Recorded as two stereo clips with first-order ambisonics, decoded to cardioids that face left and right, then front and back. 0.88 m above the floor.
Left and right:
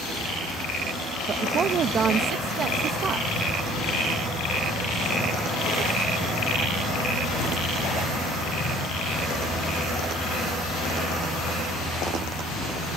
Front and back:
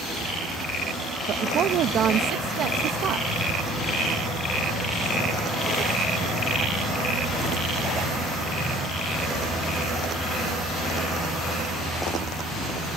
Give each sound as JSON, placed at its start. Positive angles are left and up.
{"t": 1.3, "sound": "a woman speaking", "azimuth_deg": -140}